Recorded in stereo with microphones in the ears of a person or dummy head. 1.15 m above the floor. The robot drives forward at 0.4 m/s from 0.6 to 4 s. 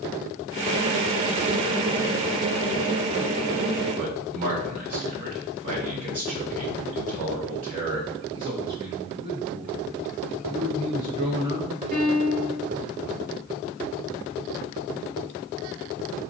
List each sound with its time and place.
4.0 s a man speaking: 40° right (ahead or behind), 1.3 m
8.3 s a man speaking: 20° right (ahead or behind), 0.8 m
11.9 s a piano: 50° right (ahead or behind), 1.9 m